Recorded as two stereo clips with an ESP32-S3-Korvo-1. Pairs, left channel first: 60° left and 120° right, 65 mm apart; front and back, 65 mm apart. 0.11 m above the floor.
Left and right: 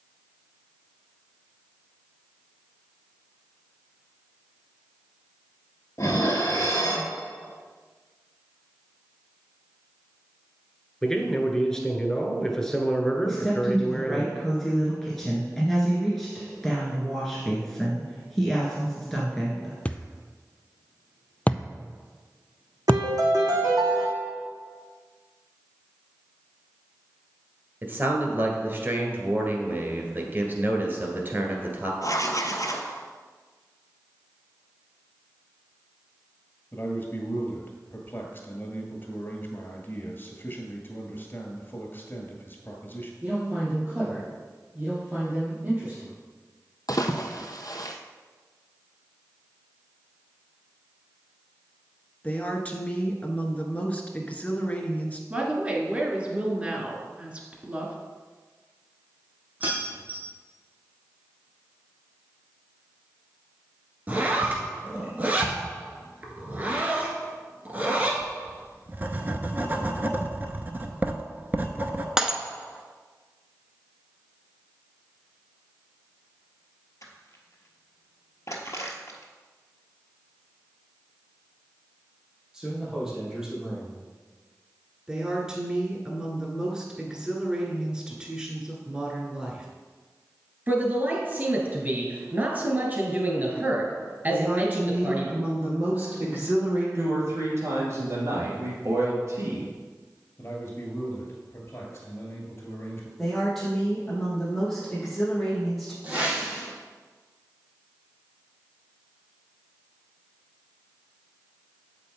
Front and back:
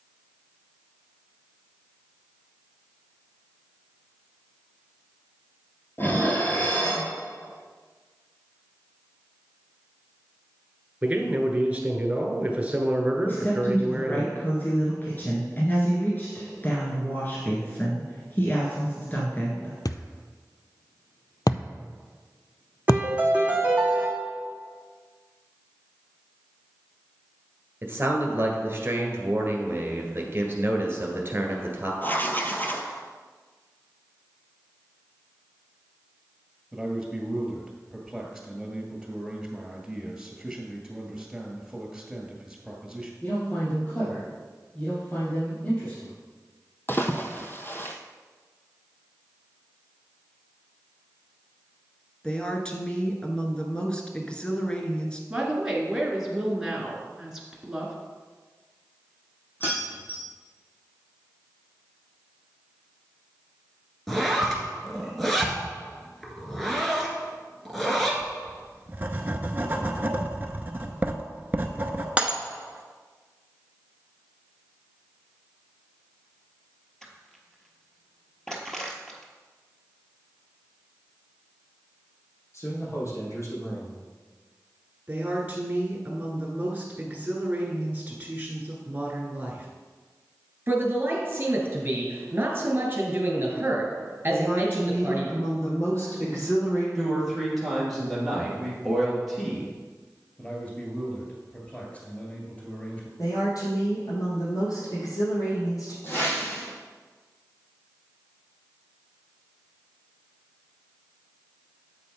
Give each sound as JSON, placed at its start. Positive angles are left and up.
{"t": 6.0, "sound": "dishes clattering", "azimuth_deg": 50, "distance_m": 1.6}
{"t": 11.0, "sound": "a man speaking", "azimuth_deg": 130, "distance_m": 1.2}
{"t": 13.2, "sound": "a woman speaking", "azimuth_deg": -20, "distance_m": 1.8}
{"t": 19.9, "sound": "a thud", "azimuth_deg": -5, "distance_m": 0.5}
{"t": 22.9, "sound": "a piano", "azimuth_deg": -110, "distance_m": 1.8}
{"t": 27.8, "sound": "a man speaking", "azimuth_deg": -150, "distance_m": 1.6}
{"t": 32.0, "sound": "writing", "azimuth_deg": 55, "distance_m": 0.9}
{"t": 36.7, "sound": "a man speaking", "azimuth_deg": 100, "distance_m": 1.7}
{"t": 43.2, "sound": "a man speaking", "azimuth_deg": -60, "distance_m": 3.0}
{"t": 46.9, "sound": "a splash", "azimuth_deg": 50, "distance_m": 0.8}
{"t": 52.2, "sound": "a woman speaking", "azimuth_deg": 50, "distance_m": 1.1}
{"t": 55.3, "sound": "a woman speaking", "azimuth_deg": -120, "distance_m": 1.6}
{"t": 59.6, "sound": "keys jangling", "azimuth_deg": -60, "distance_m": 3.0}
{"t": 64.1, "sound": "a zipper", "azimuth_deg": -85, "distance_m": 1.5}
{"t": 68.2, "sound": "writing", "azimuth_deg": -145, "distance_m": 0.7}
{"t": 72.2, "sound": "breaking glass", "azimuth_deg": 180, "distance_m": 0.8}
{"t": 77.0, "sound": "crushing", "azimuth_deg": 80, "distance_m": 1.4}
{"t": 82.5, "sound": "a man speaking", "azimuth_deg": -40, "distance_m": 4.0}
{"t": 85.1, "sound": "a woman speaking", "azimuth_deg": 180, "distance_m": 1.3}
{"t": 90.7, "sound": "a man speaking", "azimuth_deg": -160, "distance_m": 1.9}
{"t": 94.3, "sound": "a woman speaking", "azimuth_deg": -60, "distance_m": 4.0}
{"t": 97.0, "sound": "a man speaking", "azimuth_deg": -90, "distance_m": 3.0}
{"t": 100.4, "sound": "a man speaking", "azimuth_deg": 60, "distance_m": 2.0}
{"t": 103.2, "sound": "a woman speaking", "azimuth_deg": -20, "distance_m": 3.0}
{"t": 106.0, "sound": "a whoosh", "azimuth_deg": -55, "distance_m": 3.0}